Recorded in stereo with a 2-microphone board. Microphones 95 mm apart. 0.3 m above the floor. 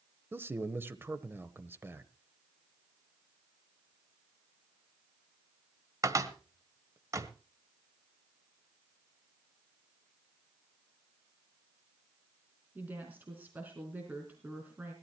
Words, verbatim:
You'll see when Mister Torpenhow comes back. He danced with special vigor to the refrain.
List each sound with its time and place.
0.3 s a man speaking: 25° right (ahead or behind), 1.0 m
6.0 s a cupboard door: 35° right (ahead or behind), 1.1 m
12.8 s a woman speaking: 20° right (ahead or behind), 3.5 m